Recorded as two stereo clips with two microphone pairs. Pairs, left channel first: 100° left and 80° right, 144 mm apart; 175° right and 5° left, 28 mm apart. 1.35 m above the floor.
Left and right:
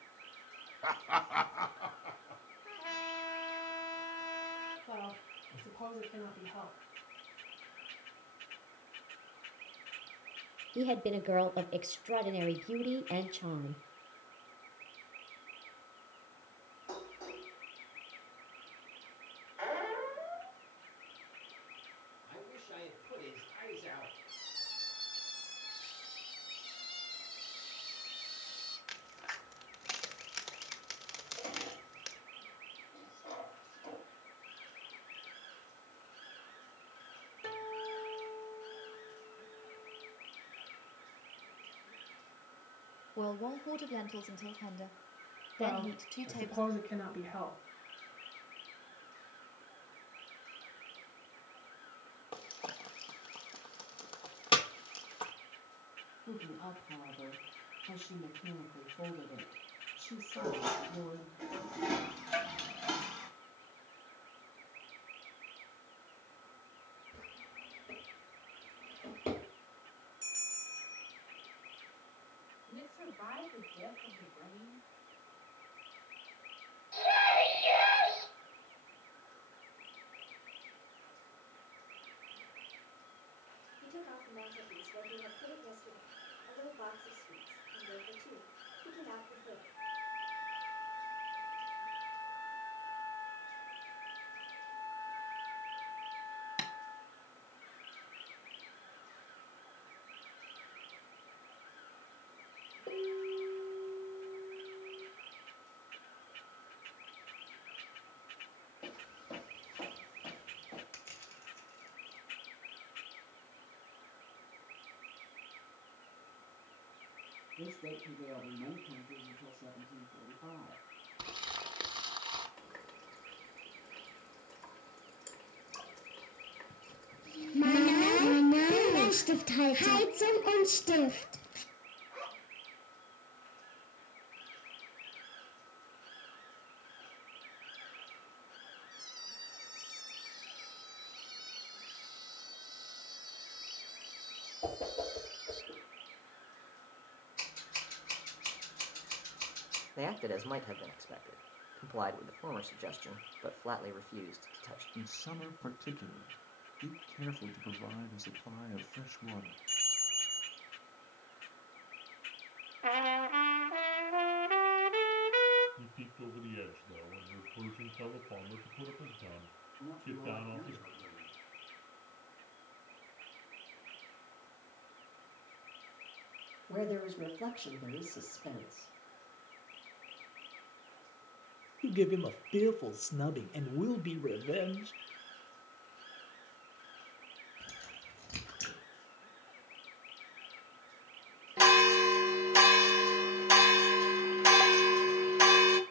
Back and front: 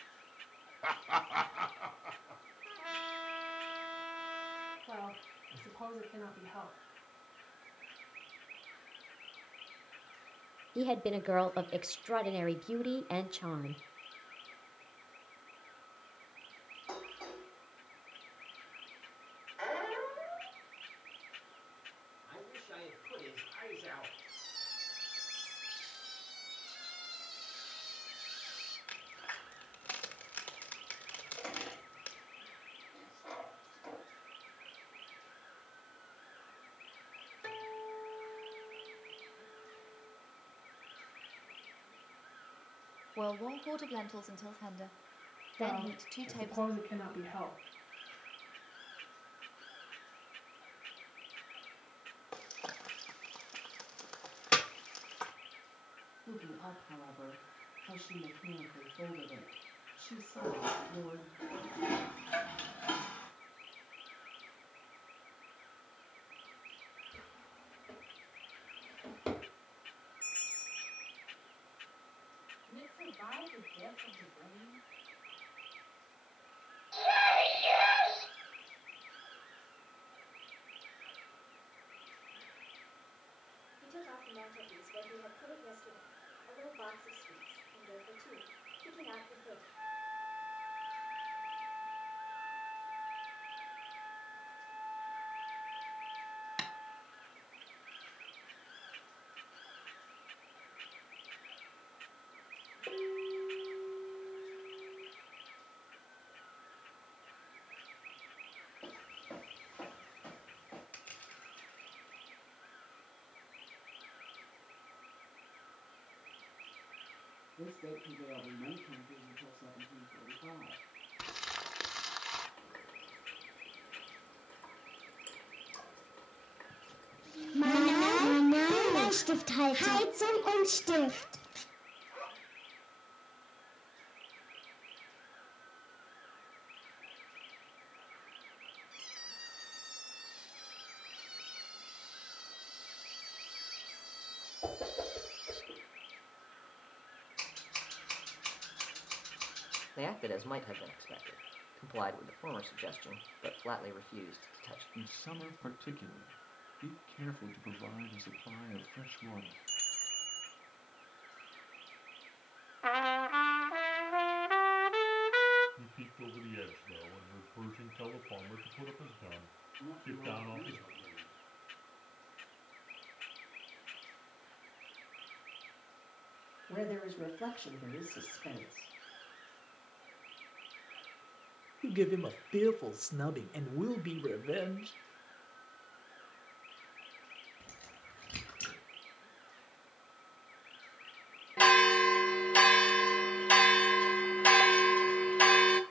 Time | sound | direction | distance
0.8 | laughter | 35° right | 0.6 m
2.6 | a trumpet | 60° left | 1.0 m
4.9 | a woman speaking | 75° left | 2.5 m
10.8 | a woman speaking | 60° right | 0.6 m
16.9 | dishes clattering | 115° left | 5.5 m
19.6 | a squeak | 135° right | 1.2 m
22.3 | a man speaking | 80° left | 5 m
24.3 | a squeak | 90° left | 1.4 m
28.9 | a crack | 170° right | 0.9 m
31.4 | a squeak | 115° left | 5.5 m
37.4 | a guitar | 145° left | 4 m
43.2 | a woman speaking | 115° left | 0.8 m
45.6 | a woman speaking | straight behind | 2.5 m
52.3 | frying | 140° left | 0.9 m
56.3 | a woman speaking | 140° left | 1.6 m
60.4 | dishes clattering | 175° right | 1.6 m
67.1 | a drawer | 110° left | 3 m
70.2 | a bell | 175° left | 3.5 m
72.7 | a woman speaking | 165° left | 3 m
76.9 | a scream | 105° left | 2 m
83.8 | a woman speaking | 100° left | 4.5 m
89.8 | a flute | 35° left | 0.6 m
96.6 | tapping | 110° left | 1.0 m
102.9 | a bell | 95° left | 4 m
108.8 | footsteps | 145° left | 1.9 m
110.9 | crushing | 170° left | 1.9 m
117.6 | a woman speaking | 175° right | 2 m
121.2 | crumpling | 75° right | 0.7 m
122.6 | a running tap | 175° right | 1.4 m
126.7 | a cupboard door | 110° left | 0.5 m
132.1 | a zipper | straight behind | 3 m
138.9 | a squeak | 35° right | 0.5 m
144.6 | a whoosh | 135° left | 2.5 m
147.4 | scissors | 110° left | 5.5 m
150.0 | a man speaking | 155° right | 0.8 m
154.9 | a man speaking | 165° left | 0.6 m
159.7 | a bell | 110° left | 5.5 m
162.8 | a trumpet | 80° right | 0.6 m
165.8 | a man speaking | 65° right | 0.8 m
169.8 | a man speaking | 170° left | 3.5 m
176.7 | a man speaking | 150° left | 2 m
181.8 | a man speaking | 70° left | 0.6 m
187.6 | a crack | 175° left | 2 m
191.6 | a bell | 155° right | 0.8 m